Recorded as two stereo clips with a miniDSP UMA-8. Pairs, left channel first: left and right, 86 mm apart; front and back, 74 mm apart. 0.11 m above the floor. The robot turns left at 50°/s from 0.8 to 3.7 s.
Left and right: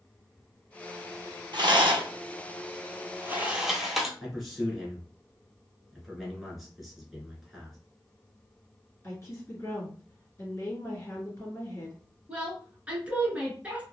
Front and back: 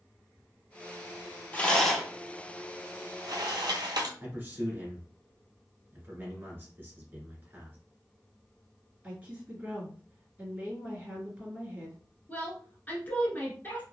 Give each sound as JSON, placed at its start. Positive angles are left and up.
{"t": 1.5, "sound": "a rattle", "azimuth_deg": -70, "distance_m": 0.7}
{"t": 4.2, "sound": "a man speaking", "azimuth_deg": 180, "distance_m": 1.2}
{"t": 9.0, "sound": "a woman speaking", "azimuth_deg": 125, "distance_m": 1.9}
{"t": 12.3, "sound": "a woman speaking", "azimuth_deg": -35, "distance_m": 1.1}